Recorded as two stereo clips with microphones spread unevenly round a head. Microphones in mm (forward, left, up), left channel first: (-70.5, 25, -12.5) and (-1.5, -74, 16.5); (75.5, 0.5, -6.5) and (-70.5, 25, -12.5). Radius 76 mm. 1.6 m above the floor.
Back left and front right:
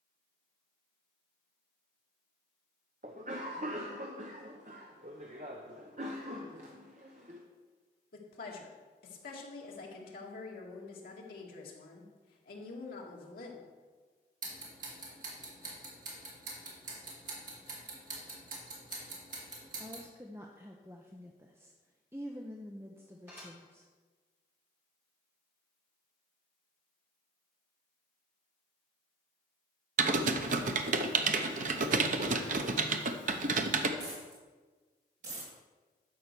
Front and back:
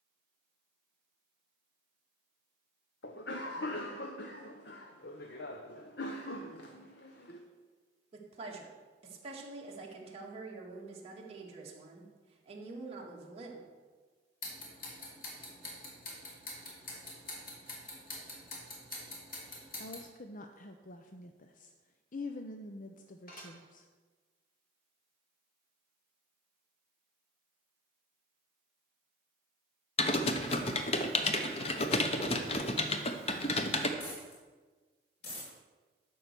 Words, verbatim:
With pleasure, especially as I can tell her your wound is not a dangerous one, and you will not lose a limb. Alice could not help laughing at this, even in the midst of her tears.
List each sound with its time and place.
3.0 s a cough: 20° right, 0.8 m
8.1 s a woman speaking: 120° left, 2 m
14.4 s ticking: 40° right, 2.5 m
19.8 s a woman speaking: 5° left, 0.5 m
23.3 s dishes clattering: 15° left, 2.5 m
30.0 s typing on a keyboard: 65° right, 0.7 m
34.0 s a dropped coin: 25° right, 4.5 m